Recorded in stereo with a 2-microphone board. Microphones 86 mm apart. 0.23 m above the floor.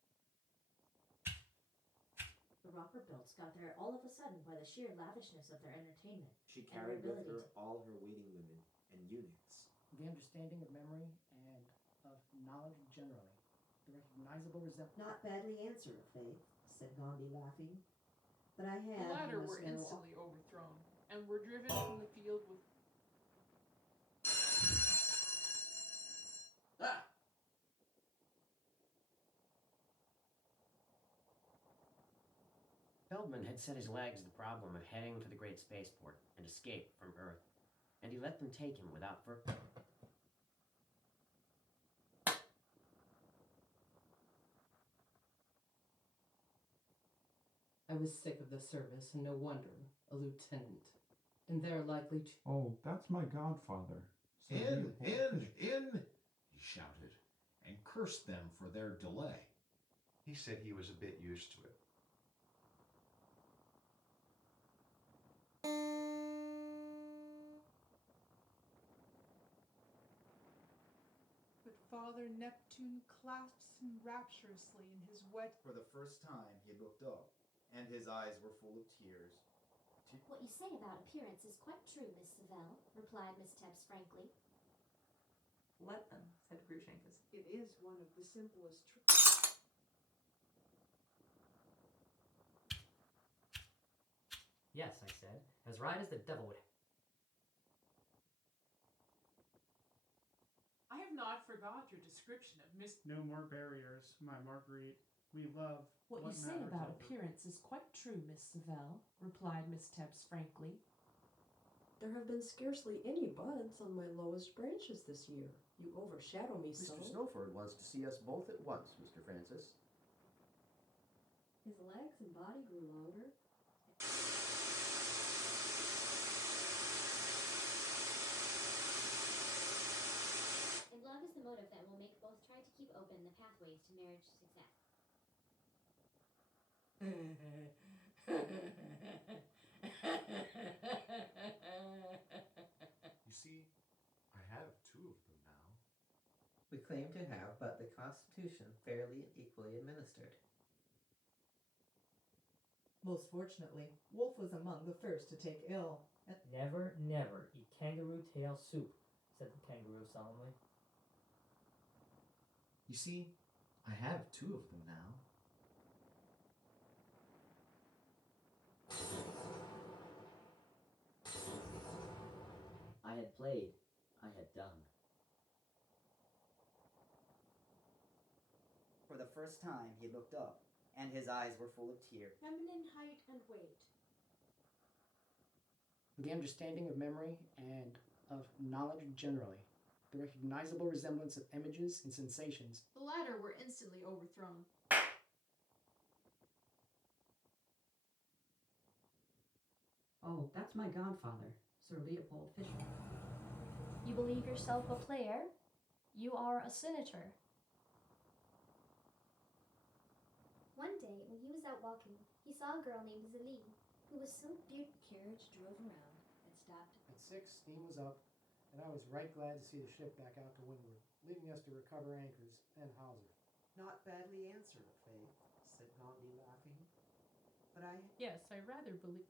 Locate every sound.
1.2 s a whoosh: 25° right (ahead or behind), 1.0 m
2.6 s a woman speaking: 50° left (ahead or behind), 2.5 m
6.5 s a man speaking: 30° right (ahead or behind), 1.7 m
9.9 s a man speaking: 25° left (ahead or behind), 1.2 m
15.0 s a woman speaking: 60° left (ahead or behind), 2.5 m
19.0 s a woman speaking: 15° right (ahead or behind), 1.4 m
21.7 s a clunk: 75° left (ahead or behind), 4 m
24.2 s a bell: 25° left (ahead or behind), 1.0 m
26.8 s a shout: 50° left (ahead or behind), 2 m
33.1 s a man speaking: 15° left (ahead or behind), 1.0 m
39.5 s a thud: 55° right (ahead or behind), 1.0 m
42.3 s a clap: 20° right (ahead or behind), 1.1 m
47.9 s a woman speaking: 70° left (ahead or behind), 3 m
52.5 s a man speaking: 30° right (ahead or behind), 1.7 m
54.5 s a man speaking: 40° left (ahead or behind), 2.5 m
60.3 s a man speaking: 10° right (ahead or behind), 1.7 m
65.6 s a guitar: 45° right (ahead or behind), 0.5 m
71.7 s a woman speaking: 15° left (ahead or behind), 1.2 m
75.6 s a man speaking: 45° left (ahead or behind), 3 m
80.3 s a woman speaking: 55° left (ahead or behind), 2.5 m
85.8 s a woman speaking: 30° left (ahead or behind), 2 m
87.3 s a woman speaking: 60° left (ahead or behind), 2 m
89.1 s breaking glass: 25° right (ahead or behind), 0.7 m
92.7 s a whoosh: centre (ahead or behind), 0.6 m
94.7 s a man speaking: 30° left (ahead or behind), 1.4 m
100.9 s a woman speaking: 35° right (ahead or behind), 1.4 m
103.0 s a man speaking: 40° left (ahead or behind), 2.5 m
106.1 s a woman speaking: 25° left (ahead or behind), 1.1 m
112.0 s a woman speaking: 50° left (ahead or behind), 2 m
116.8 s a man speaking: 30° right (ahead or behind), 1.1 m
121.7 s a woman speaking: 55° left (ahead or behind), 2 m
124.0 s a hiss: 30° right (ahead or behind), 2 m
130.9 s a woman speaking: 60° left (ahead or behind), 3.5 m
137.0 s laughter: centre (ahead or behind), 1.3 m
143.2 s a man speaking: 30° left (ahead or behind), 1.4 m
146.7 s a man speaking: 25° left (ahead or behind), 1.7 m
153.0 s a woman speaking: 30° left (ahead or behind), 2 m
156.4 s a man speaking: 70° left (ahead or behind), 4 m
162.9 s a man speaking: 55° right (ahead or behind), 1.8 m
168.9 s an explosion: 65° left (ahead or behind), 2.5 m
173.0 s a man speaking: 55° left (ahead or behind), 2.5 m
179.1 s a man speaking: 30° right (ahead or behind), 1.2 m
182.4 s a woman speaking: 75° left (ahead or behind), 4 m
186.2 s a man speaking: 10° right (ahead or behind), 1.1 m
192.9 s a woman speaking: 40° left (ahead or behind), 1.5 m
194.9 s a clap: 20° right (ahead or behind), 0.8 m
200.2 s a man speaking: 55° right (ahead or behind), 2.5 m
202.6 s cutlery clinking: 30° left (ahead or behind), 1.3 m
204.1 s a woman speaking: 10° left (ahead or behind), 1.1 m
210.8 s a woman speaking: 55° right (ahead or behind), 1.8 m
214.9 s a woman speaking: 65° left (ahead or behind), 1.9 m
217.1 s a man speaking: 35° right (ahead or behind), 1.2 m
223.8 s a woman speaking: 25° right (ahead or behind), 1.7 m
228.2 s a woman speaking: centre (ahead or behind), 1.0 m